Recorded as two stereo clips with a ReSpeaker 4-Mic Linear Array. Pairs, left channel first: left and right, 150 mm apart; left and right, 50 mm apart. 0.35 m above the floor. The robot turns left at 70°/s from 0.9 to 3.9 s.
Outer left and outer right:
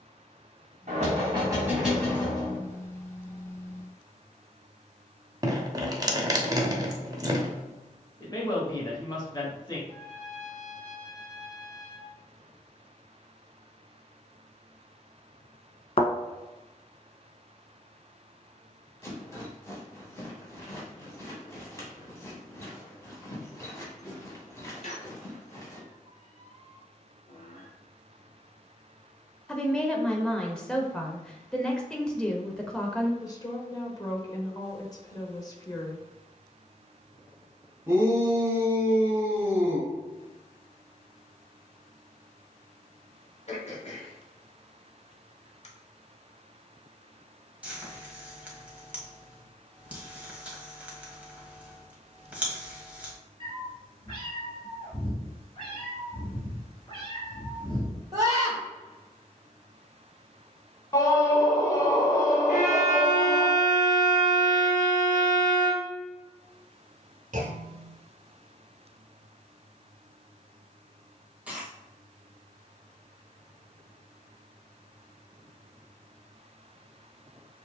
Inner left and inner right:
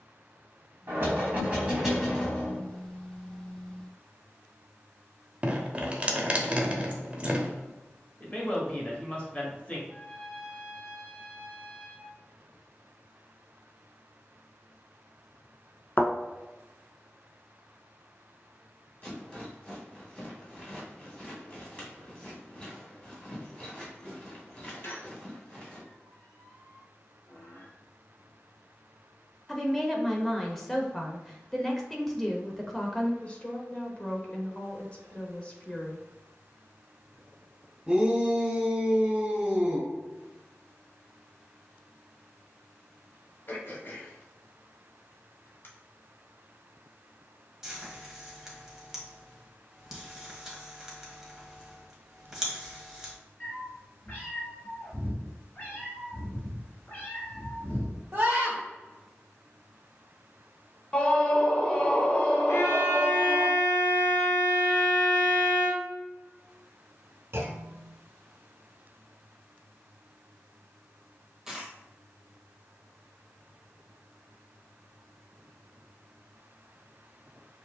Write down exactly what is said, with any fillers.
It may well be that he must then think... Having made up my mind so far, the next thing to do with the clock on... The storm now broke in all its pitiless fury. Ooh!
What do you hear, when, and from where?
0.9 s knocking: 110° right, 2.5 m; by 2.6 s 135° left, 2.5 m
5.4 s dripping: 25° right (ahead or behind), 0.9 m
8.2 s a man speaking: 30° left (ahead or behind), 1.5 m
9.9 s a trumpet: 25° left (ahead or behind), 1.6 m
16.0 s a thud: 50° left (ahead or behind), 1.1 m
19.0 s a rattle: 20° left (ahead or behind), 1.9 m
24.8 s a squeak: 55° left (ahead or behind), 1.7 m
29.5 s a woman speaking: 5° left (ahead or behind), 0.9 m
33.2 s a woman speaking: 25° left (ahead or behind), 0.9 m
37.9 s a shout: 20° right (ahead or behind), 1.7 m
43.5 s throat clearing: 50° left (ahead or behind), 1.1 m
47.6 s frying: 10° right (ahead or behind), 1.3 m
53.4 s a cat meowing: 35° left (ahead or behind), 2.5 m
58.1 s a scream: 30° right (ahead or behind), 1.4 m
60.9 s a scream: 25° left (ahead or behind), 1.1 m
62.5 s a violin: 80° left, 1.2 m
67.3 s a clunk: 65° right (ahead or behind), 0.8 m
71.5 s a dropped coin: 10° right (ahead or behind), 1.4 m